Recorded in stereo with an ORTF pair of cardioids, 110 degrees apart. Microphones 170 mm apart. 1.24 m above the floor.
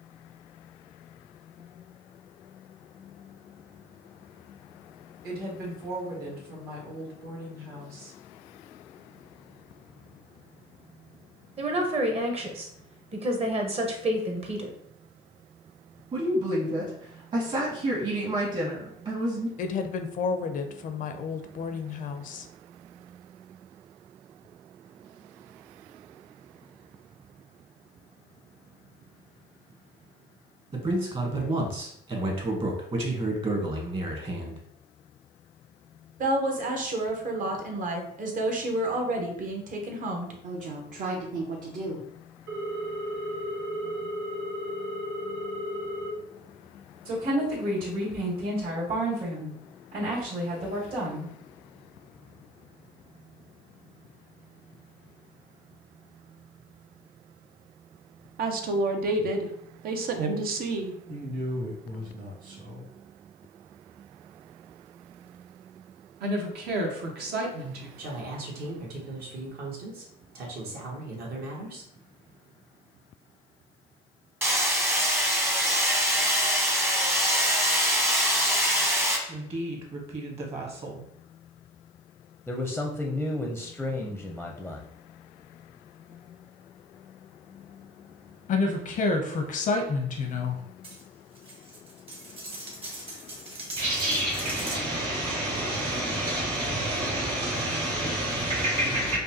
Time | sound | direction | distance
5.2 | a woman speaking | 65° right | 1.8 m
11.6 | a woman speaking | 35° right | 1.0 m
16.1 | a woman speaking | 45° right | 1.7 m
19.6 | a woman speaking | 55° left | 0.6 m
30.7 | a man speaking | 35° right | 1.3 m
36.2 | a woman speaking | 50° right | 1.1 m
40.4 | a woman speaking | 50° right | 0.8 m
42.5 | a ringtone | 50° right | 1.7 m
47.0 | a woman speaking | 60° right | 1.9 m
58.4 | a woman speaking | 65° right | 0.7 m
61.1 | a man speaking | 50° right | 2 m
66.2 | a woman speaking | 70° right | 1.2 m
68.0 | a woman speaking | 65° right | 1.5 m
74.4 | hammering | 15° right | 0.9 m
79.3 | a woman speaking | 35° right | 1.2 m
82.5 | a man speaking | 5° left | 0.6 m
88.5 | a woman speaking | 50° left | 0.7 m
90.8 | cutlery clinking | 35° right | 1.1 m
93.8 | a bird | 60° right | 2 m